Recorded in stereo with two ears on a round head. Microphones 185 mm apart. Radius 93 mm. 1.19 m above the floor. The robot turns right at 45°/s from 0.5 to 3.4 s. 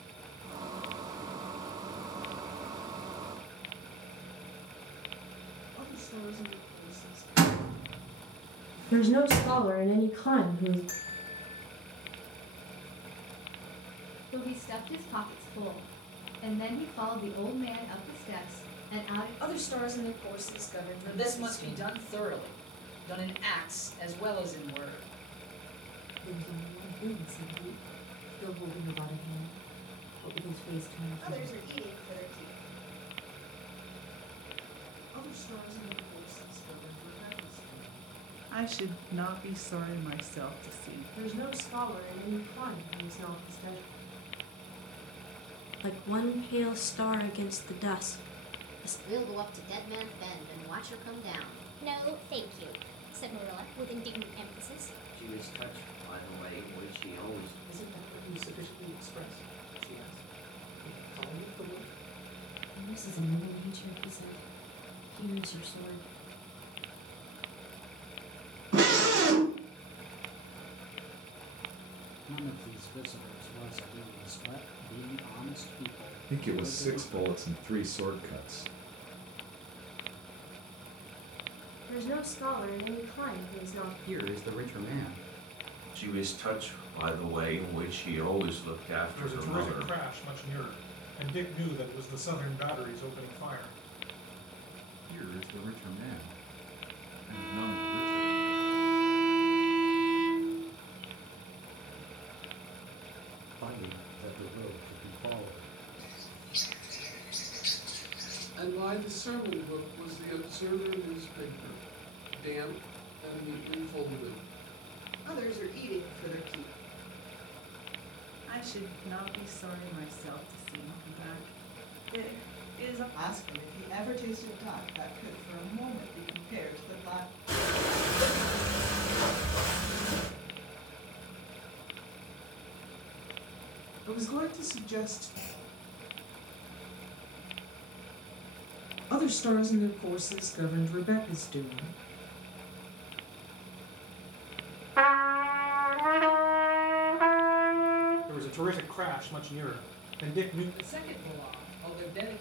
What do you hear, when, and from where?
5.8 s a woman speaking: 30° right (ahead or behind), 1.1 m
7.4 s a door slam: 60° right (ahead or behind), 1.5 m
8.9 s a woman speaking: 55° left (ahead or behind), 0.8 m
10.9 s a bell: 60° left (ahead or behind), 0.9 m
14.3 s a woman speaking: 55° left (ahead or behind), 0.7 m
19.4 s a woman speaking: 75° left (ahead or behind), 1.8 m
21.1 s a man speaking: 35° left (ahead or behind), 1.5 m
26.2 s a woman speaking: 65° left (ahead or behind), 1.3 m
31.2 s a woman speaking: 30° right (ahead or behind), 2 m
35.1 s a woman speaking: 20° right (ahead or behind), 2 m
38.5 s a woman speaking: 70° right (ahead or behind), 0.5 m
41.1 s a woman speaking: 50° right (ahead or behind), 2 m
45.8 s a woman speaking: 65° left (ahead or behind), 0.6 m
49.0 s a woman speaking: 65° right (ahead or behind), 1.5 m
51.8 s a woman speaking: 30° right (ahead or behind), 0.6 m
55.1 s a man speaking: 30° left (ahead or behind), 1.0 m
57.7 s a man speaking: 15° right (ahead or behind), 1.5 m
62.7 s a woman speaking: 60° left (ahead or behind), 1.6 m
68.7 s a scream: 55° right (ahead or behind), 1.5 m
72.3 s a man speaking: 15° left (ahead or behind), 0.6 m
76.3 s a man speaking: 40° right (ahead or behind), 0.5 m
81.9 s a woman speaking: 50° left (ahead or behind), 1.0 m
84.1 s a man speaking: 50° right (ahead or behind), 0.9 m
86.0 s a man speaking: 70° right (ahead or behind), 1.5 m
89.2 s a man speaking: 55° left (ahead or behind), 1.3 m
95.1 s a man speaking: 65° right (ahead or behind), 0.9 m
97.3 s a violin: 5° right (ahead or behind), 0.5 m
103.6 s a man speaking: 80° right, 0.6 m
106.0 s a bird: 45° left (ahead or behind), 1.4 m
108.6 s a woman speaking: 25° right (ahead or behind), 2 m
115.2 s a woman speaking: 45° left (ahead or behind), 1.4 m
118.5 s a woman speaking: 55° right (ahead or behind), 1.1 m
123.2 s a woman speaking: 20° right (ahead or behind), 2 m
127.5 s breathing: 20° left (ahead or behind), 1.2 m
134.1 s a woman speaking: 75° left (ahead or behind), 1.6 m
135.4 s a clunk: 55° left (ahead or behind), 1.1 m
139.1 s a woman speaking: 65° left (ahead or behind), 1.2 m
145.0 s a trumpet: 5° right (ahead or behind), 0.6 m
148.3 s a man speaking: 10° left (ahead or behind), 0.8 m
150.8 s a woman speaking: 40° right (ahead or behind), 1.2 m